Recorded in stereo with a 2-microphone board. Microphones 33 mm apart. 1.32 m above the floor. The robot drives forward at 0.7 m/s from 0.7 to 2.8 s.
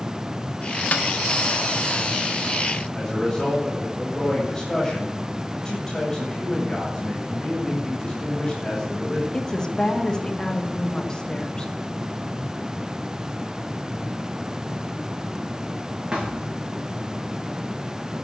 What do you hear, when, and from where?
0.9 s a snare drum: 55° left (ahead or behind), 1.5 m
3.0 s a man speaking: 20° left (ahead or behind), 7.5 m
9.3 s a woman speaking: 25° left (ahead or behind), 2 m
16.1 s a thud: 25° right (ahead or behind), 5.5 m